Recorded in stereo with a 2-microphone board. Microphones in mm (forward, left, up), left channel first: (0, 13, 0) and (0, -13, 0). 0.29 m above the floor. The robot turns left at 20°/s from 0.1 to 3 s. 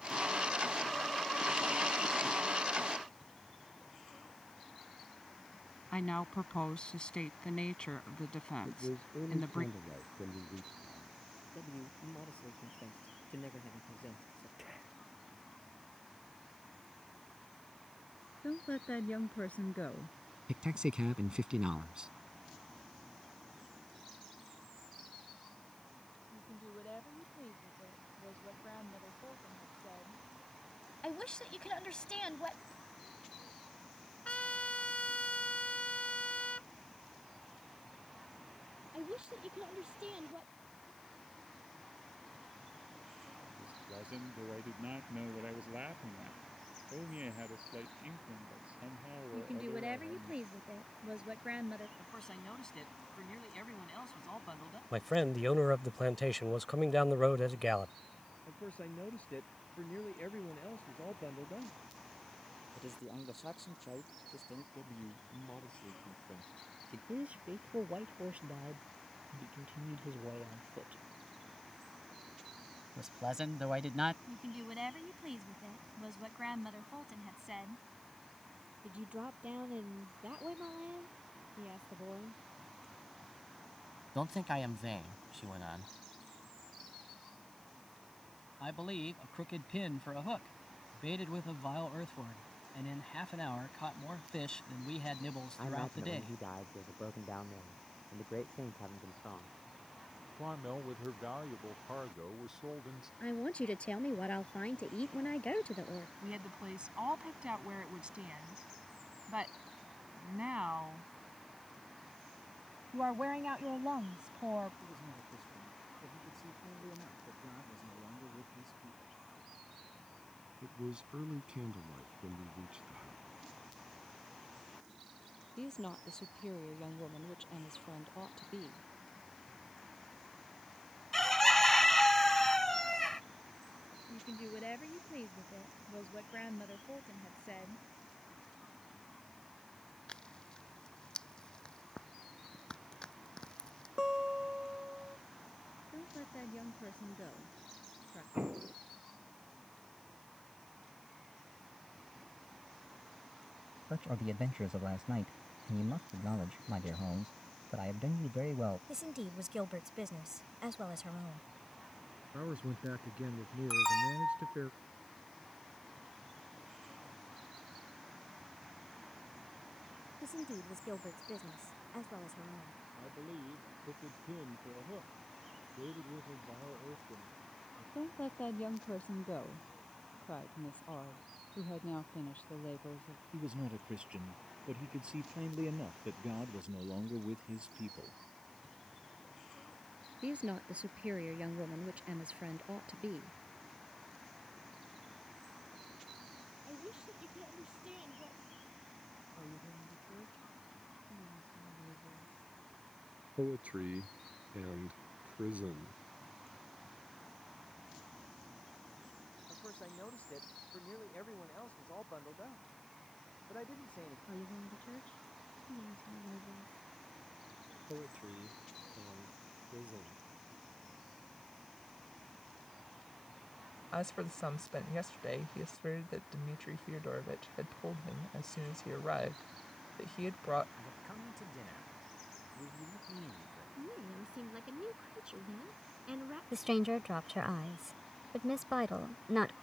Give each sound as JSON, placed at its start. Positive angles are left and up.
{"t": 5.9, "sound": "a woman speaking", "side_deg": 45}
{"t": 8.7, "sound": "a man speaking", "side_deg": 55}
{"t": 11.5, "sound": "a man speaking", "side_deg": 80}
{"t": 14.6, "sound": "whispering", "side_deg": -15}
{"t": 18.4, "sound": "a woman speaking", "side_deg": 75}
{"t": 20.5, "sound": "a man speaking", "side_deg": -40}
{"t": 26.3, "sound": "a woman speaking", "side_deg": 60}
{"t": 31.0, "sound": "a woman speaking", "side_deg": 40}
{"t": 34.2, "sound": "a trumpet", "side_deg": 60}
{"t": 38.9, "sound": "a woman speaking", "side_deg": -45}
{"t": 43.6, "sound": "a man speaking", "side_deg": -70}
{"t": 49.3, "sound": "a woman speaking", "side_deg": -40}
{"t": 52.0, "sound": "a man speaking", "side_deg": 30}
{"t": 54.9, "sound": "a man speaking", "side_deg": 5}
{"t": 58.5, "sound": "a man speaking", "side_deg": 75}
{"t": 62.8, "sound": "a man speaking", "side_deg": 5}
{"t": 64.7, "sound": "a man speaking", "side_deg": 50}
{"t": 67.1, "sound": "a man speaking", "side_deg": -70}
{"t": 73.0, "sound": "a man speaking", "side_deg": -25}
{"t": 74.3, "sound": "a woman speaking", "side_deg": -15}
{"t": 78.8, "sound": "a woman speaking", "side_deg": -65}
{"t": 84.2, "sound": "a man speaking", "side_deg": -10}
{"t": 88.6, "sound": "a man speaking", "side_deg": 30}
{"t": 95.6, "sound": "a man speaking", "side_deg": 40}
{"t": 100.4, "sound": "a man speaking", "side_deg": -25}
{"t": 103.2, "sound": "a woman speaking", "side_deg": 55}
{"t": 106.2, "sound": "a woman speaking", "side_deg": -50}
{"t": 112.9, "sound": "a woman speaking", "side_deg": -45}
{"t": 114.8, "sound": "a man speaking", "side_deg": 5}
{"t": 120.6, "sound": "a man speaking", "side_deg": -45}
{"t": 125.6, "sound": "a woman speaking", "side_deg": 25}
{"t": 131.1, "sound": "a bird", "side_deg": 20}
{"t": 134.1, "sound": "a woman speaking", "side_deg": 50}
{"t": 140.1, "sound": "tearing paper", "side_deg": 35}
{"t": 144.0, "sound": "a guitar", "side_deg": -30}
{"t": 145.9, "sound": "a woman speaking", "side_deg": 70}
{"t": 148.3, "sound": "an explosion", "side_deg": -75}
{"t": 153.9, "sound": "a man speaking", "side_deg": -35}
{"t": 158.9, "sound": "a woman speaking", "side_deg": -20}
{"t": 162.3, "sound": "a man speaking", "side_deg": -65}
{"t": 163.7, "sound": "an alarm", "side_deg": 10}
{"t": 170.2, "sound": "a woman speaking", "side_deg": 20}
{"t": 173.0, "sound": "a man speaking", "side_deg": -45}
{"t": 177.9, "sound": "a woman speaking", "side_deg": 80}
{"t": 183.3, "sound": "a man speaking", "side_deg": -50}
{"t": 190.2, "sound": "a woman speaking", "side_deg": -60}
{"t": 196.7, "sound": "a woman speaking", "side_deg": -40}
{"t": 199.4, "sound": "a woman speaking", "side_deg": 80}
{"t": 203.4, "sound": "a man speaking", "side_deg": -75}
{"t": 209.5, "sound": "a man speaking", "side_deg": 75}
{"t": 214.3, "sound": "a woman speaking", "side_deg": 75}
{"t": 217.9, "sound": "a man speaking", "side_deg": -75}
{"t": 223.9, "sound": "a woman speaking", "side_deg": 25}
{"t": 230.8, "sound": "a man speaking", "side_deg": 5}
{"t": 233.8, "sound": "a woman speaking", "side_deg": -35}
{"t": 236.5, "sound": "a woman speaking", "side_deg": -10}